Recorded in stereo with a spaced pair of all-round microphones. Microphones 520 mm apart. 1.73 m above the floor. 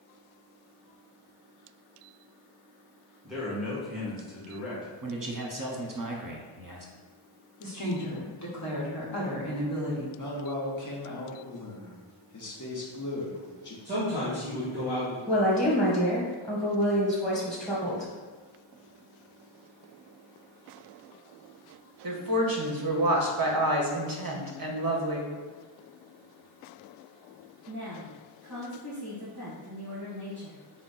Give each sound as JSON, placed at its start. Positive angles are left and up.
{"t": 3.2, "sound": "a man speaking", "side_deg": 0, "distance_m": 1.4}
{"t": 5.0, "sound": "a man speaking", "side_deg": -40, "distance_m": 0.6}
{"t": 7.6, "sound": "a woman speaking", "side_deg": 35, "distance_m": 1.1}
{"t": 10.2, "sound": "a man speaking", "side_deg": 35, "distance_m": 0.8}
{"t": 13.8, "sound": "a man speaking", "side_deg": -15, "distance_m": 1.1}
{"t": 15.3, "sound": "a woman speaking", "side_deg": 0, "distance_m": 0.9}
{"t": 22.0, "sound": "a woman speaking", "side_deg": -40, "distance_m": 0.7}
{"t": 27.7, "sound": "a woman speaking", "side_deg": -40, "distance_m": 1.2}